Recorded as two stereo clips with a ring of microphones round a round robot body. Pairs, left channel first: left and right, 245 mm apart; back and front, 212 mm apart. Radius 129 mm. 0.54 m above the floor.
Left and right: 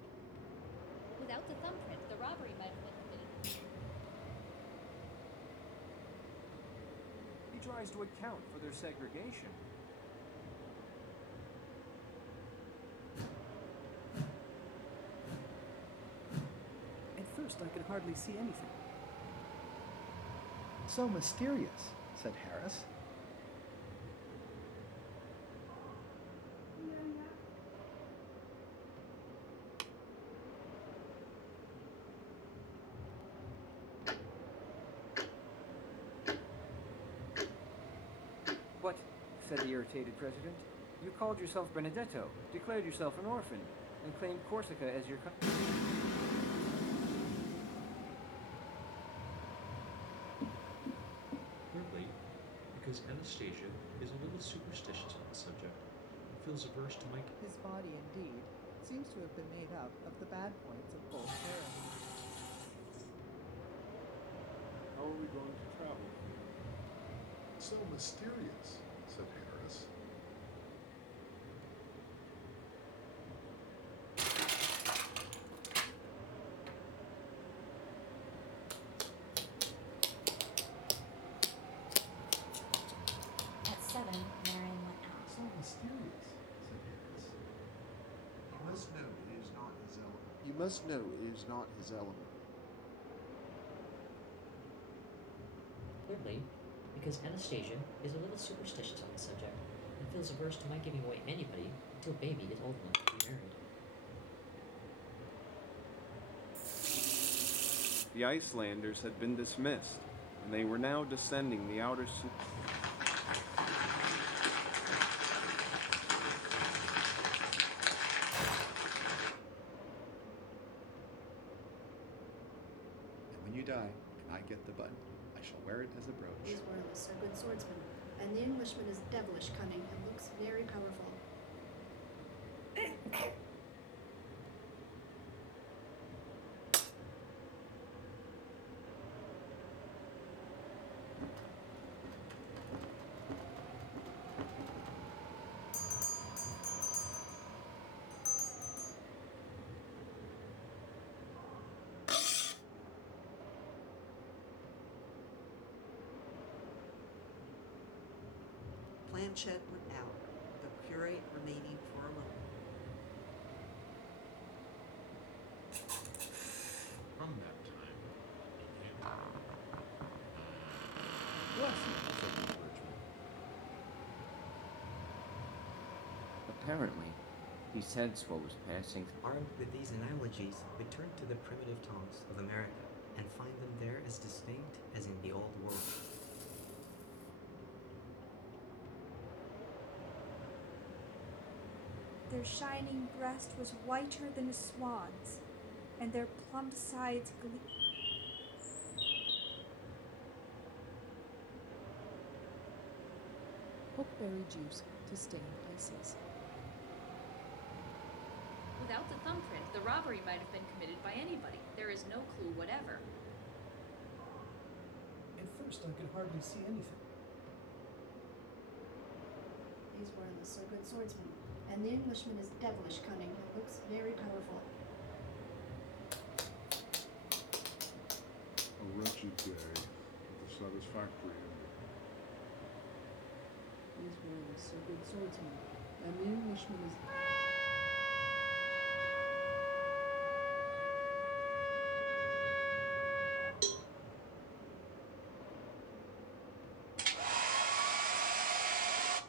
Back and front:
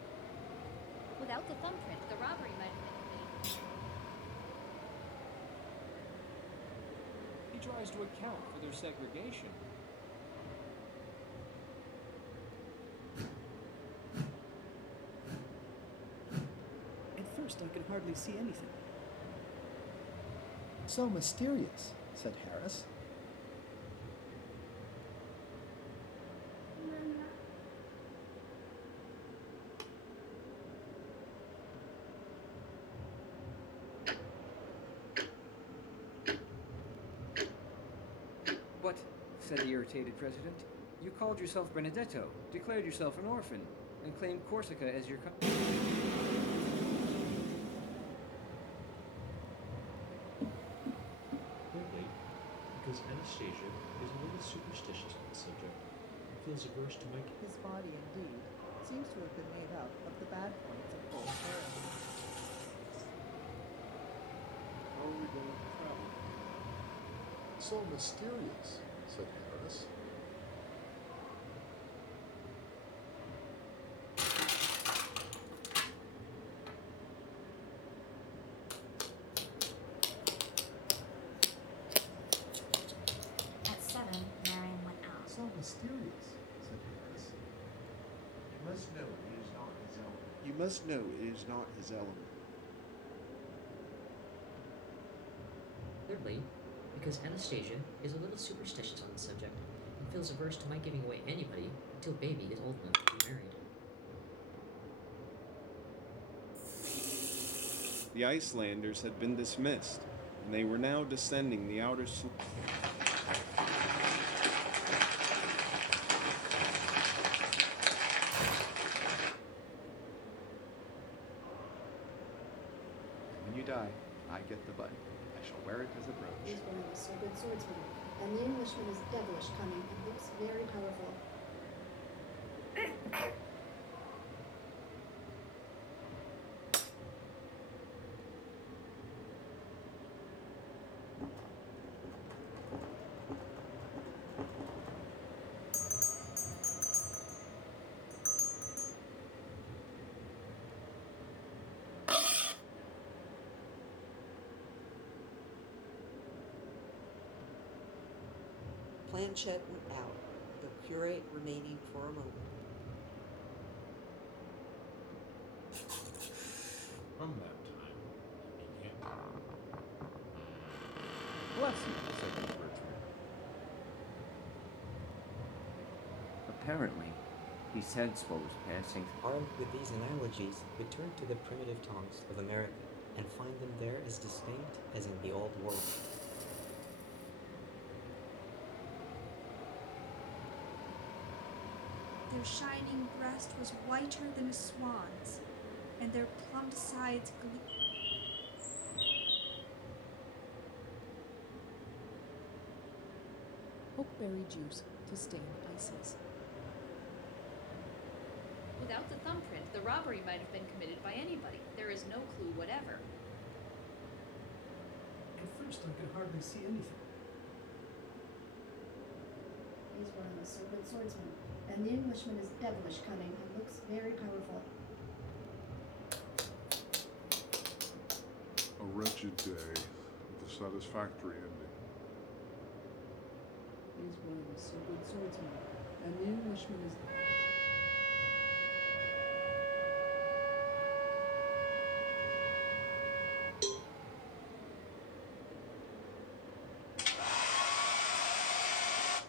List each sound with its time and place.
1.2 s a woman speaking: 95° left, 0.7 m; by 3.3 s 160° left, 1.8 m
3.4 s a clunk: 145° left, 1.9 m
7.5 s a man speaking: 20° left, 1.1 m
13.2 s a whoosh: 40° left, 4.5 m
17.2 s a man speaking: 15° right, 0.8 m
20.9 s a man speaking: 170° right, 0.8 m
26.8 s a child speaking: 35° left, 1.4 m
29.8 s tapping: 75° right, 0.6 m
34.1 s ticking: 15° left, 1.3 m
38.8 s a man speaking: 170° right, 1.0 m
45.4 s an explosion: 60° left, 4.5 m
50.4 s footsteps: 70° left, 0.6 m; by 51.5 s 15° left, 1.1 m
51.7 s a man speaking: 50° right, 1.9 m
57.4 s a woman speaking: 45° right, 0.6 m
61.1 s a toilet flushing: 95° left, 5 m
64.9 s a man speaking: 35° right, 1.2 m
67.6 s a man speaking: 65° left, 1.9 m
74.2 s crushing: 150° right, 3.5 m
78.7 s footsteps: 135° right, 2 m; by 84.6 s 55° left, 2.5 m
83.7 s a woman speaking: 160° right, 3 m
85.3 s a man speaking: 75° left, 3.5 m
88.5 s a woman speaking: 95° right, 4 m
90.4 s a woman speaking: 30° left, 0.9 m
96.1 s a man speaking: 30° left, 2.0 m
102.9 s crushing: 25° left, 0.6 m
106.5 s a running tap: 80° right, 0.9 m
108.1 s a man speaking: 10° left, 0.7 m
112.4 s a rattle: 50° left, 2.5 m
118.3 s a gunshot: straight ahead, 2.5 m
123.3 s a man speaking: 100° right, 1.1 m
126.4 s a woman speaking: 70° right, 2.0 m
132.8 s a sneeze: 75° right, 1.0 m
136.7 s breaking glass: 45° right, 0.8 m
141.2 s a rattle: 75° right, 1.1 m
145.7 s a bell: 100° left, 5.5 m
152.1 s cutlery clinking: 80° left, 0.6 m
159.1 s a woman speaking: 65° left, 1.7 m
165.7 s a camera shutter: 80° right, 4.5 m
167.2 s a man speaking: 115° right, 2.5 m
169.0 s a cupboard door: 90° right, 0.6 m
171.6 s a man speaking: 125° left, 0.7 m
176.5 s a man speaking: 130° right, 0.8 m
179.2 s a man speaking: 60° left, 1.7 m
185.7 s a hiss: 70° left, 4.5 m
192.3 s a woman speaking: 10° right, 1.2 m
197.7 s a bird: 105° left, 1.5 m
203.9 s a woman speaking: 140° right, 0.6 m
208.8 s a woman speaking: 135° right, 1.5 m
215.4 s a man speaking: 160° right, 3.5 m
219.9 s a woman speaking: 80° right, 3.5 m
226.1 s footsteps: 40° left, 1.7 m
228.8 s a man speaking: 90° left, 1.0 m
234.0 s a woman speaking: 135° right, 0.9 m
237.1 s a trumpet: straight ahead, 1.0 m
243.6 s a cowbell: 55° right, 1.3 m
247.0 s a hair dryer: 135° right, 1.2 m